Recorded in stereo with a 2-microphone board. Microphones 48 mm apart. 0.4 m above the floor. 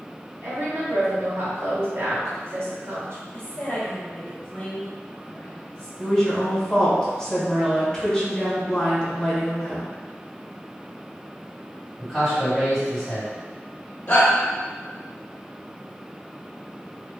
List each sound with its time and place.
0.4 s a woman speaking: 65° right (ahead or behind), 1.7 m
3.3 s a woman speaking: 35° left (ahead or behind), 1.4 m
6.0 s a woman speaking: 15° left (ahead or behind), 1.1 m
12.0 s a man speaking: centre (ahead or behind), 2.0 m
14.1 s a shout: 50° left (ahead or behind), 1.1 m